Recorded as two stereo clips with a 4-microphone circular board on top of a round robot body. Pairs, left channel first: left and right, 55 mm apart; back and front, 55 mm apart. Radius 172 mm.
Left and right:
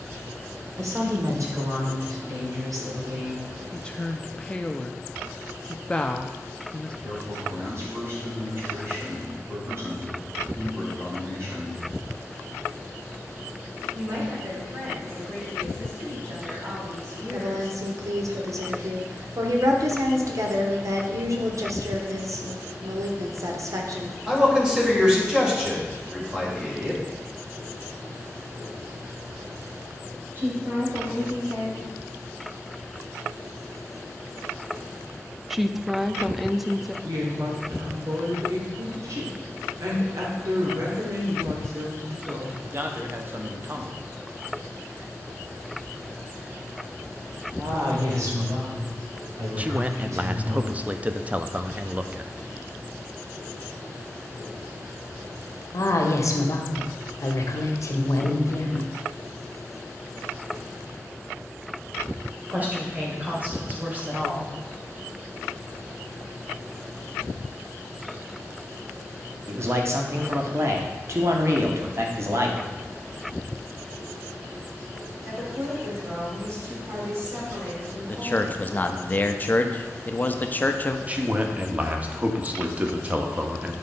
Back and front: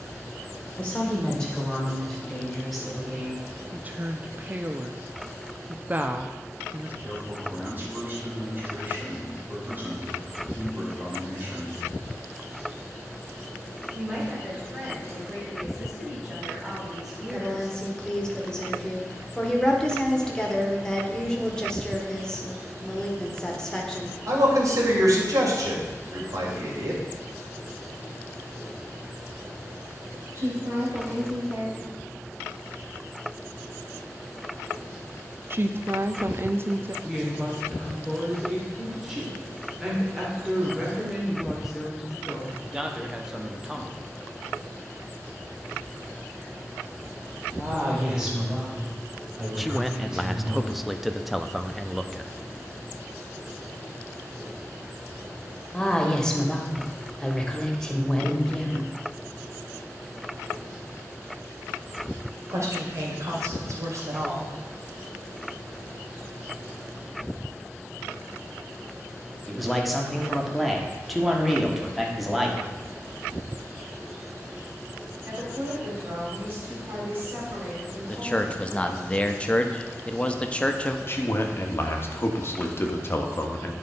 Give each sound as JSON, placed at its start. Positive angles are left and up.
{"t": 0.8, "sound": "a woman speaking", "azimuth_deg": -115, "distance_m": 3.0}
{"t": 3.7, "sound": "a woman speaking", "azimuth_deg": 30, "distance_m": 0.7}
{"t": 7.0, "sound": "a man speaking", "azimuth_deg": -50, "distance_m": 3.5}
{"t": 13.9, "sound": "a woman speaking", "azimuth_deg": -80, "distance_m": 4.5}
{"t": 17.3, "sound": "a woman speaking", "azimuth_deg": -105, "distance_m": 1.6}
{"t": 24.3, "sound": "a man speaking", "azimuth_deg": -10, "distance_m": 2.5}
{"t": 30.4, "sound": "a woman speaking", "azimuth_deg": -40, "distance_m": 3.0}
{"t": 35.5, "sound": "a woman speaking", "azimuth_deg": -5, "distance_m": 0.8}
{"t": 37.0, "sound": "a woman speaking", "azimuth_deg": -80, "distance_m": 2.5}
{"t": 42.6, "sound": "a man speaking", "azimuth_deg": -70, "distance_m": 1.4}
{"t": 47.6, "sound": "a woman speaking", "azimuth_deg": -75, "distance_m": 2.5}
{"t": 49.6, "sound": "a man speaking", "azimuth_deg": -85, "distance_m": 0.7}
{"t": 55.7, "sound": "a woman speaking", "azimuth_deg": 100, "distance_m": 1.6}
{"t": 62.5, "sound": "a woman speaking", "azimuth_deg": -30, "distance_m": 2.5}
{"t": 69.5, "sound": "a man speaking", "azimuth_deg": -90, "distance_m": 1.8}
{"t": 75.2, "sound": "a woman speaking", "azimuth_deg": -50, "distance_m": 4.0}
{"t": 78.1, "sound": "a man speaking", "azimuth_deg": 125, "distance_m": 1.0}
{"t": 81.1, "sound": "a man speaking", "azimuth_deg": -145, "distance_m": 1.3}